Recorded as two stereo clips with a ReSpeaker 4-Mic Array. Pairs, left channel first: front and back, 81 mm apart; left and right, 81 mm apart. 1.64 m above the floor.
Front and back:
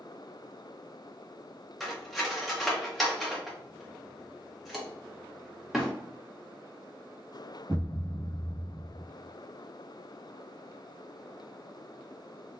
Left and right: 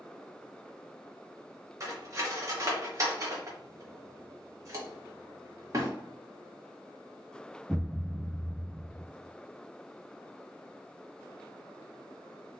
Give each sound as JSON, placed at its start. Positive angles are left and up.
{"t": 1.8, "sound": "cutlery clinking", "azimuth_deg": -90, "distance_m": 1.0}
{"t": 7.7, "sound": "a thud", "azimuth_deg": -160, "distance_m": 1.1}